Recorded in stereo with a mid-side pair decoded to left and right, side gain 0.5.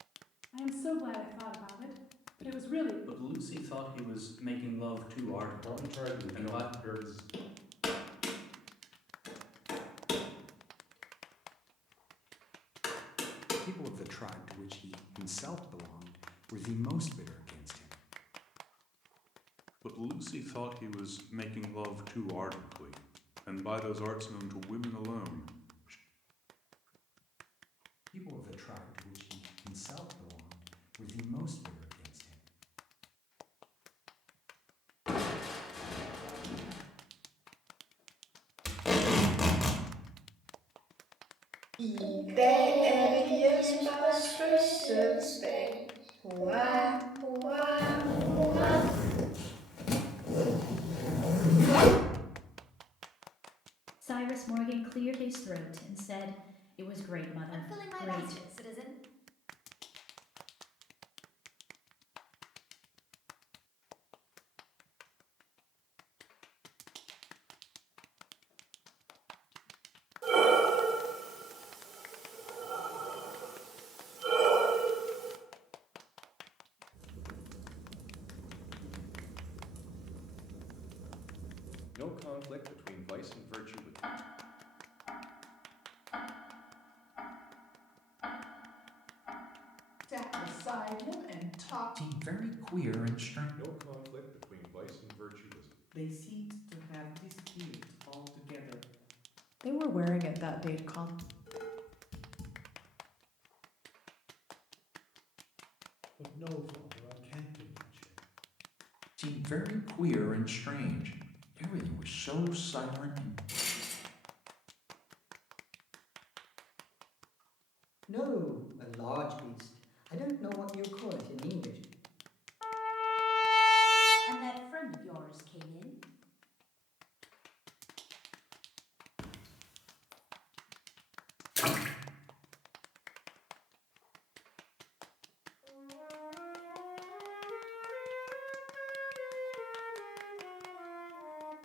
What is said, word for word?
I am so glad I thought about it, but it was really... But Lucy thought he was making love to Arnold. Don't try to and what? Yours. People of the tribe to which he himself belonged were the most bitter against him. But Lucy thought he was making love too ardently, and by those arts known to women alone. People of the tribe to which he himself belonged were the most bitter against him. Ideias pastorsens väg. Hoa, hoa, hoa. Cyrus Morgan cleared his throat and said, "It was great, Mother. I'm filling my great. basket, citizen." No conflict between vice and virtue with Sat beside him and talked. Seemed very queer and strange. No conflict between vice and virtue was. They seemed to have disappeared altogether. They were wearing it that day to come. But no, Father, I can't do much. Seemed very queer and strange. Everything was so silent and... No, a large beast. I don't know what you call it in English. And that friend of yours came in?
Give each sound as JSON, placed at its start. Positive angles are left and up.
{"t": 0.5, "sound": "a woman speaking", "azimuth_deg": 40, "distance_m": 0.7}
{"t": 3.1, "sound": "a man speaking", "azimuth_deg": 65, "distance_m": 0.9}
{"t": 5.6, "sound": "a man speaking", "azimuth_deg": 50, "distance_m": 1.0}
{"t": 7.3, "sound": "hammering", "azimuth_deg": 55, "distance_m": 0.8}
{"t": 13.7, "sound": "a man speaking", "azimuth_deg": 25, "distance_m": 0.6}
{"t": 19.8, "sound": "a man speaking", "azimuth_deg": 15, "distance_m": 0.5}
{"t": 28.1, "sound": "a man speaking", "azimuth_deg": 35, "distance_m": 1.1}
{"t": 35.1, "sound": "crushing", "azimuth_deg": 40, "distance_m": 0.8}
{"t": 38.6, "sound": "tape being pulled", "azimuth_deg": 25, "distance_m": 0.8}
{"t": 41.8, "sound": "singing", "azimuth_deg": -50, "distance_m": 0.7}
{"t": 47.8, "sound": "a zipper", "azimuth_deg": 70, "distance_m": 0.9}
{"t": 54.0, "sound": "a woman speaking", "azimuth_deg": 50, "distance_m": 0.6}
{"t": 57.5, "sound": "a woman speaking", "azimuth_deg": 20, "distance_m": 1.1}
{"t": 70.2, "sound": "breathing", "azimuth_deg": -55, "distance_m": 0.6}
{"t": 76.9, "sound": "a crack", "azimuth_deg": -60, "distance_m": 0.6}
{"t": 82.0, "sound": "a man speaking", "azimuth_deg": 45, "distance_m": 0.7}
{"t": 84.0, "sound": "ticking", "azimuth_deg": 40, "distance_m": 1.2}
{"t": 90.1, "sound": "a woman speaking", "azimuth_deg": 50, "distance_m": 1.0}
{"t": 92.0, "sound": "a man speaking", "azimuth_deg": -35, "distance_m": 0.7}
{"t": 93.6, "sound": "a man speaking", "azimuth_deg": -50, "distance_m": 0.6}
{"t": 95.9, "sound": "a man speaking", "azimuth_deg": 65, "distance_m": 0.7}
{"t": 99.6, "sound": "a woman speaking", "azimuth_deg": 40, "distance_m": 0.6}
{"t": 101.2, "sound": "dishes clattering", "azimuth_deg": 60, "distance_m": 1.1}
{"t": 106.2, "sound": "a man speaking", "azimuth_deg": 35, "distance_m": 1.0}
{"t": 109.2, "sound": "a man speaking", "azimuth_deg": 60, "distance_m": 0.7}
{"t": 113.5, "sound": "a rattle", "azimuth_deg": 35, "distance_m": 0.8}
{"t": 118.1, "sound": "a man speaking", "azimuth_deg": 70, "distance_m": 0.8}
{"t": 122.6, "sound": "a trumpet", "azimuth_deg": 35, "distance_m": 1.2}
{"t": 124.3, "sound": "a woman speaking", "azimuth_deg": 40, "distance_m": 1.2}
{"t": 129.2, "sound": "a splash", "azimuth_deg": 20, "distance_m": 0.5}
{"t": 135.6, "sound": "a flute", "azimuth_deg": 35, "distance_m": 1.1}